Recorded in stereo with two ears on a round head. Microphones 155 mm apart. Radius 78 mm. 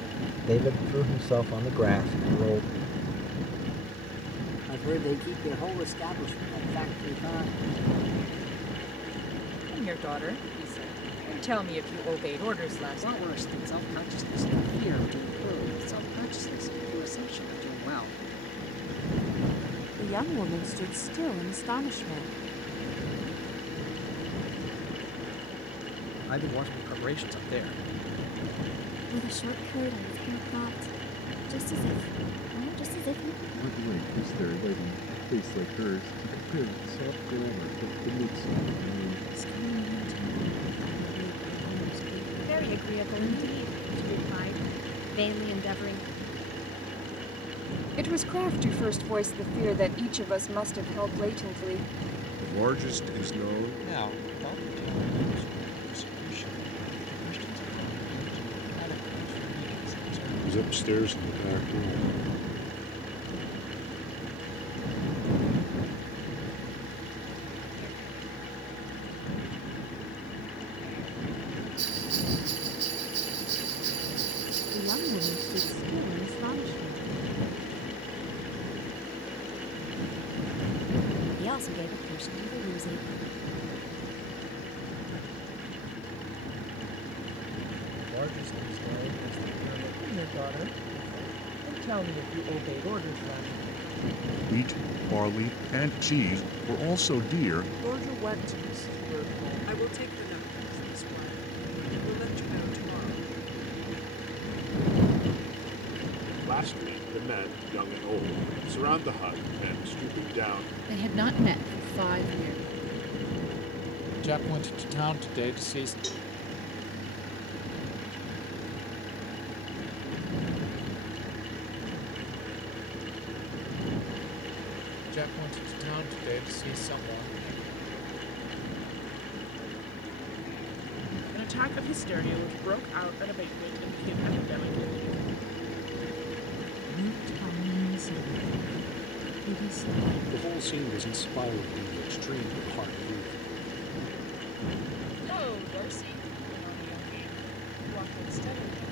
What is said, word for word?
David threw himself on the grass and rolled. I've heard they keep their whole establishment at Factory Five. "I'm your daughter," he said. "And tell me if you obeyed orders last night." What worse than self-consciousness and fear of doing poorly? Self-consciousness through assumption of doing well. The young woman stood still in astonishment. I've been watching the preparations up there. With a short coat and his hair cropped. Just as if, well, just as if he... What link is there letting a face like hers to compare with the soft glamour of the mid-summer moon? It's coming into me. Very agreeable indeed, she replied, vainly endeavoring. It was Kraft who first voiced the fear that each of us must have held latently. The largest is known. Now, about the calendars of distribution, questions are adequate for meetings. He's upstairs in the back room. The young woman stood still in astonishment. He also gave a portion to the losing. The largest is known as the pyramid. "I'm your daughter," and tell me if you obeyed orders last night. Wheat, barley, and cheese were also dear. Larger wagons, Missus Birdwell. I will take the note, Missus Squire. We'll let you know tomorrow. Last week, the men, young and old, surround the hut and, stooping down... They had not met for five years. Jack went to town today to see... Jack went to town today to see someone. An attack of hysteria which broke out at a banquet and became epidemic in the week. The whole scene was inspired in the extreme of heart grief. "Hello, Darcy," went on the young man, who walked in steadily.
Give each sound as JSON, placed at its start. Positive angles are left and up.
{"t": 0.4, "sound": "a man speaking", "side_deg": -5}
{"t": 4.7, "sound": "a man speaking", "side_deg": 15}
{"t": 9.7, "sound": "a woman speaking", "side_deg": 0}
{"t": 13.0, "sound": "a man speaking", "side_deg": 85}
{"t": 20.0, "sound": "a woman speaking", "side_deg": 15}
{"t": 26.3, "sound": "a man speaking", "side_deg": 75}
{"t": 29.1, "sound": "a woman speaking", "side_deg": 40}
{"t": 33.4, "sound": "a man speaking", "side_deg": 70}
{"t": 39.3, "sound": "a woman speaking", "side_deg": 80}
{"t": 42.5, "sound": "a woman speaking", "side_deg": 85}
{"t": 48.0, "sound": "a woman speaking", "side_deg": -5}
{"t": 52.4, "sound": "a man speaking", "side_deg": -70}
{"t": 53.8, "sound": "a man speaking", "side_deg": 40}
{"t": 60.5, "sound": "a man speaking", "side_deg": 45}
{"t": 71.8, "sound": "a bell", "side_deg": -70}
{"t": 74.7, "sound": "a woman speaking", "side_deg": -80}
{"t": 81.4, "sound": "a woman speaking", "side_deg": 35}
{"t": 88.0, "sound": "a man speaking", "side_deg": -60}
{"t": 90.0, "sound": "a woman speaking", "side_deg": -30}
{"t": 94.5, "sound": "a man speaking", "side_deg": 20}
{"t": 97.8, "sound": "a woman speaking", "side_deg": -20}
{"t": 99.7, "sound": "a woman speaking", "side_deg": 85}
{"t": 106.5, "sound": "a man speaking", "side_deg": -35}
{"t": 110.9, "sound": "a woman speaking", "side_deg": -50}
{"t": 114.2, "sound": "a man speaking", "side_deg": 35}
{"t": 116.0, "sound": "a cowbell", "side_deg": 0}
{"t": 125.1, "sound": "a man speaking", "side_deg": 60}
{"t": 131.3, "sound": "a woman speaking", "side_deg": 75}
{"t": 136.9, "sound": "a woman speaking", "side_deg": 85}
{"t": 140.3, "sound": "a man speaking", "side_deg": 30}
{"t": 145.2, "sound": "a woman speaking", "side_deg": 40}